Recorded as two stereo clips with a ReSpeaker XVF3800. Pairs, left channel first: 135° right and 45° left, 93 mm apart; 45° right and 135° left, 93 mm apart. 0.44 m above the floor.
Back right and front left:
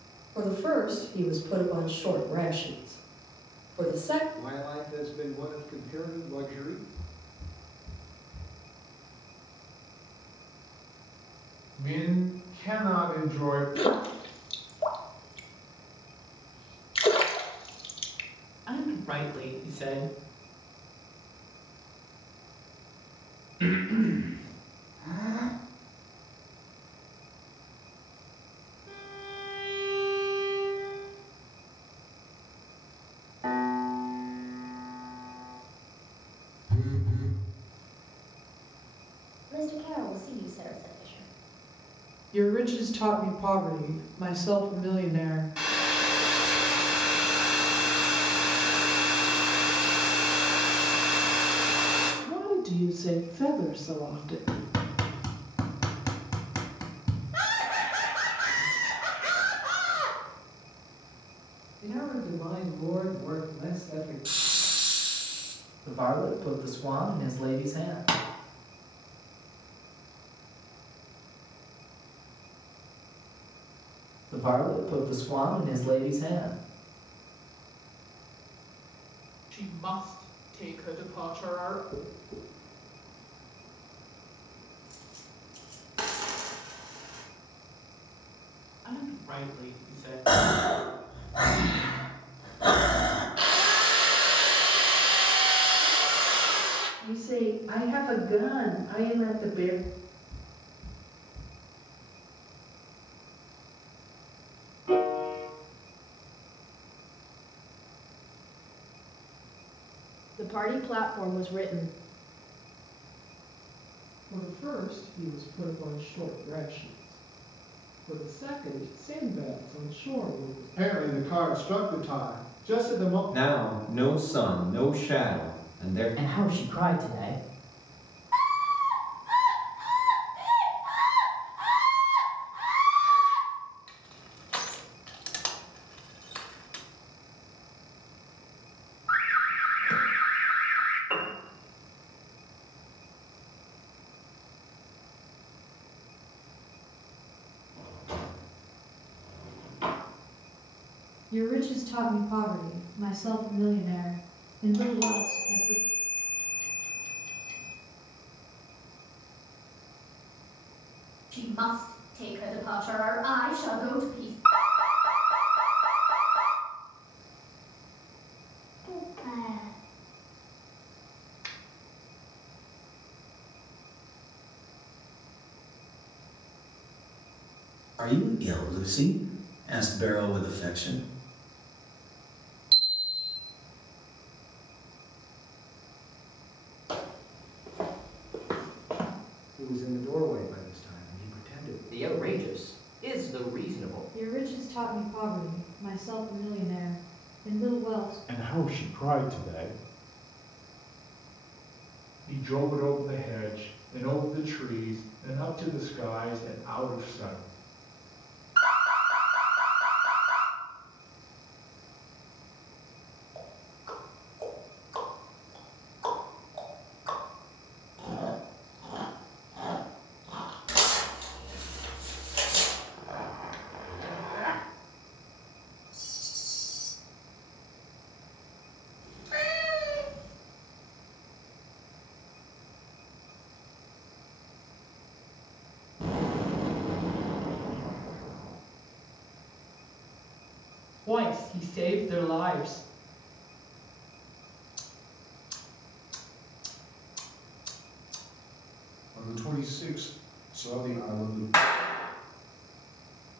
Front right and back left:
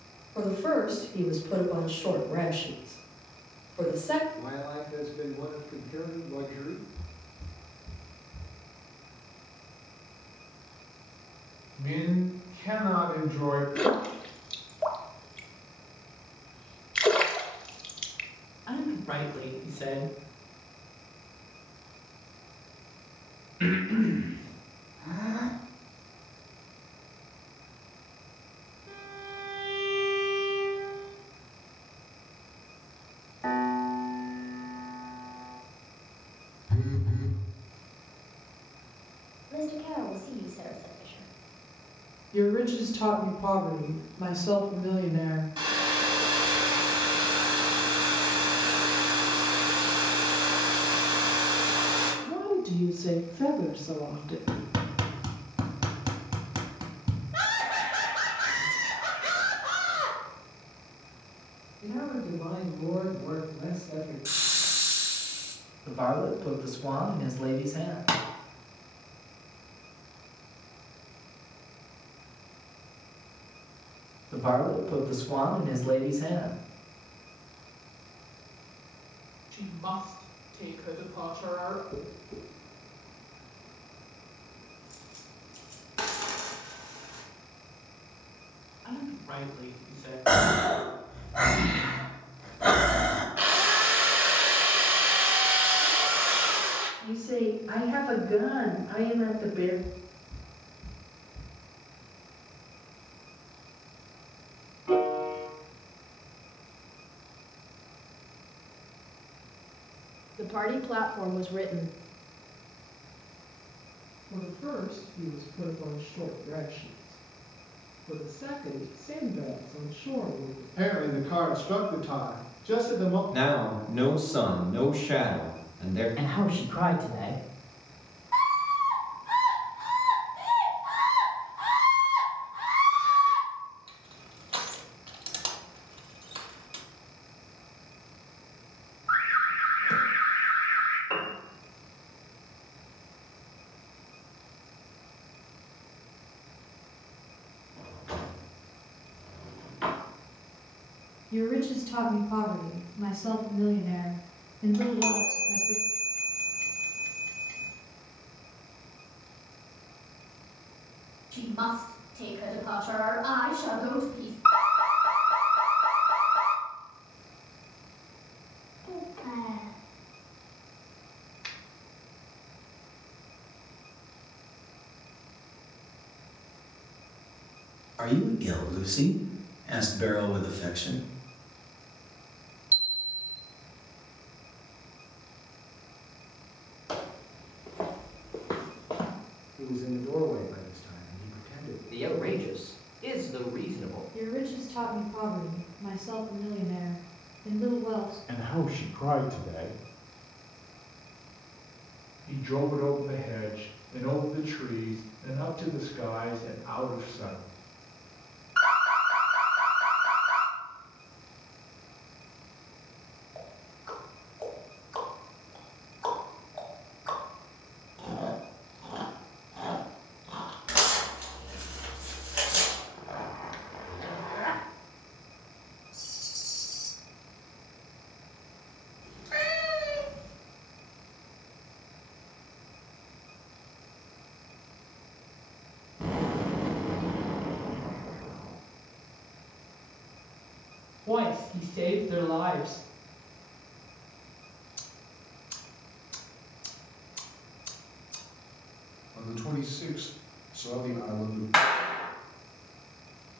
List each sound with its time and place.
0.3 s a woman speaking: 35° left, 2.0 m
4.3 s a man speaking: 15° right, 0.8 m
7.0 s footsteps: 70° left, 1.5 m; by 8.5 s 10° left, 1.3 m
11.8 s a man speaking: 70° left, 1.7 m
13.8 s a splash: 125° right, 0.5 m
18.7 s a woman speaking: 25° right, 1.3 m
23.6 s breathing: 50° left, 2 m
28.9 s a violin: 85° left, 0.8 m
33.4 s a piano: 25° left, 0.6 m
36.7 s a phone buzzing: 25° left, 1.1 m
39.5 s a woman speaking: 25° left, 1.7 m
42.3 s a woman speaking: 45° right, 0.9 m
45.6 s a hair dryer: 120° left, 1.1 m
52.2 s a woman speaking: 45° right, 0.7 m
54.5 s hammering: 175° left, 0.8 m
57.3 s laughter: 85° left, 1.2 m
61.8 s a man speaking: 5° right, 1.4 m
64.2 s a hiss: 75° left, 0.6 m
65.8 s a man speaking: 40° left, 1.9 m
68.1 s tapping: 75° left, 1.5 m
74.3 s a man speaking: 45° left, 2.5 m
79.5 s a woman speaking: 125° left, 1.1 m
81.9 s a dropped coin: 10° left, 1.2 m
88.8 s a woman speaking: 20° left, 1.8 m
90.3 s a gasp: 120° right, 0.7 m
93.4 s a drill: 70° left, 0.6 m
97.0 s a woman speaking: 55° left, 2.5 m
99.8 s footsteps: 90° left, 1.1 m; by 101.6 s 10° right, 0.7 m
104.9 s a piano: 55° left, 2 m
110.4 s a woman speaking: 165° right, 0.7 m
114.3 s a woman speaking: 20° left, 2 m
120.8 s a man speaking: 45° left, 1.5 m
123.3 s a man speaking: 135° right, 1.0 m
126.2 s a man speaking: 25° left, 1.8 m
128.3 s a scream: straight ahead, 1.3 m
133.9 s crushing: 150° left, 0.5 m
139.1 s an alarm: 65° right, 1.0 m
141.1 s a piano: 10° right, 0.9 m
147.8 s a drawer: 40° left, 1.5 m
151.3 s a woman speaking: 15° left, 1.9 m
154.7 s a chime: 65° left, 0.7 m
161.3 s a woman speaking: 100° left, 1.3 m
164.4 s an alarm: 80° right, 0.5 m
168.8 s a child speaking: 90° right, 1.2 m
171.4 s a finger snap: 35° left, 0.9 m
178.0 s a man speaking: 40° left, 1.8 m
182.7 s a chime: 65° left, 0.6 m
186.9 s footsteps: 45° left, 1.3 m; by 189.1 s 25° right, 0.7 m
189.6 s a man speaking: 25° right, 1.3 m
191.9 s a man speaking: 10° left, 1.1 m
194.1 s a woman speaking: 60° left, 0.9 m
198.3 s a man speaking: 95° right, 0.8 m
202.3 s a man speaking: 15° left, 1.9 m
208.6 s an alarm: 35° left, 0.9 m
213.3 s ticking: 35° left, 1.2 m
218.0 s chewing: 35° left, 1.0 m
220.7 s tearing paper: 60° left, 2 m
222.9 s a zipper: straight ahead, 0.7 m
225.9 s a rattle: 95° right, 0.6 m
229.0 s a cat meowing: 35° left, 2.5 m
236.0 s an explosion: 55° left, 0.8 m
241.1 s a woman speaking: 150° left, 1.4 m
244.8 s ticking: 110° right, 0.7 m
249.1 s a man speaking: 30° left, 1.7 m
251.5 s a clap: 135° right, 0.9 m